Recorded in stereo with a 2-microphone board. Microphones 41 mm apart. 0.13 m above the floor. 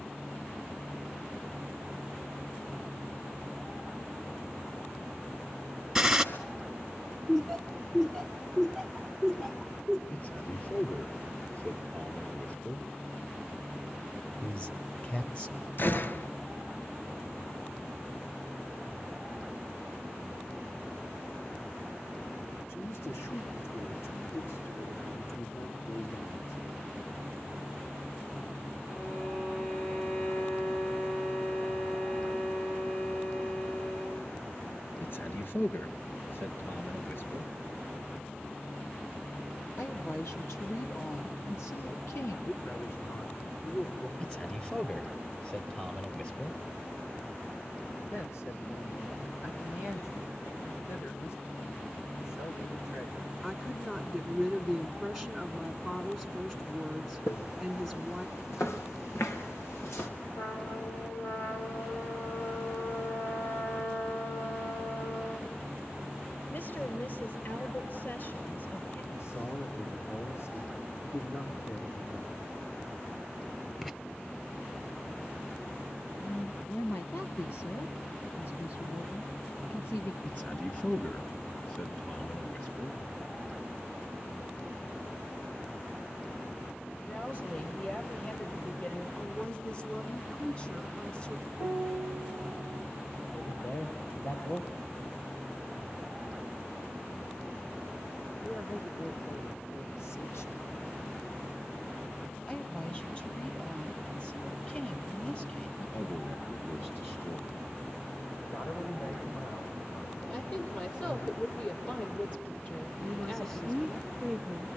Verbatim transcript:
His cats. Choose to shoot between two kids to help those dogs. It's Eddie Fogger, said Tom in a whisper. I advise you to read on and see a king. You'd better not. You will wrong. It's Eddie Fogger, said Tom in a whisper. Yes, said the young man, I command you, take him thither instantly, and you shall leave a treasure. I could not get rid of the impression of my father's first words and his wife. Mister and Missus Albert Sessions of Ham- He saw that they were all asleep. He did not care to wake up. Um, where might that be, sir? Asked Mister Wharton, conceiving. It's Eddie Fogger, said Tom in a whisper. Drowsily, he apprehended the beginning. Or was this lovely creature of Sir... Over there, through that door. We are making ill play with her beseech. I advise you to read on and see what king in this case. The other record was distorted. My daughter will be married to my uncle without delay. I think myself it would be a fine woods picture. There was a sweet fragrance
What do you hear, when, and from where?
6.0 s a gunshot: 10° right (ahead or behind), 1.6 m
7.3 s laughter: 10° left (ahead or behind), 1.3 m
10.1 s a man speaking: 35° left (ahead or behind), 2.5 m
14.4 s a man speaking: 25° left (ahead or behind), 3 m
15.8 s a gunshot: 50° left (ahead or behind), 0.7 m
22.7 s a man speaking: 70° left (ahead or behind), 6.5 m
28.8 s a violin: 40° left (ahead or behind), 10 m
35.0 s a man speaking: 55° left (ahead or behind), 2.5 m
39.8 s a woman speaking: 60° left (ahead or behind), 4.5 m
42.5 s a man speaking: 70° left (ahead or behind), 9 m
44.2 s a man speaking: 25° left (ahead or behind), 2.5 m
48.1 s a man speaking: 75° left (ahead or behind), 7 m
53.4 s a woman speaking: 5° left (ahead or behind), 1.3 m
57.3 s footsteps: 75° left (ahead or behind), 3 m
60.4 s a trumpet: 65° left (ahead or behind), 8 m
66.5 s a woman speaking: 45° left (ahead or behind), 3.5 m
69.1 s a man speaking: 65° left (ahead or behind), 5.5 m
73.8 s writing: 5° left (ahead or behind), 1.2 m
76.1 s a woman speaking: 65° left (ahead or behind), 3 m
80.2 s a man speaking: 40° left (ahead or behind), 2 m
87.1 s a woman speaking: 30° left (ahead or behind), 4 m
89.2 s a woman speaking: 30° left (ahead or behind), 5 m
91.6 s a piano: 70° left (ahead or behind), 9 m
93.3 s a man speaking: 50° left (ahead or behind), 9.5 m
98.4 s a man speaking: 65° left (ahead or behind), 5 m
102.5 s a woman speaking: 25° left (ahead or behind), 3 m
105.8 s a man speaking: 60° left (ahead or behind), 2.5 m
108.4 s a man speaking: 60° left (ahead or behind), 8.5 m
110.3 s a woman speaking: 40° left (ahead or behind), 4.5 m
113.0 s a woman speaking: 10° left (ahead or behind), 1.4 m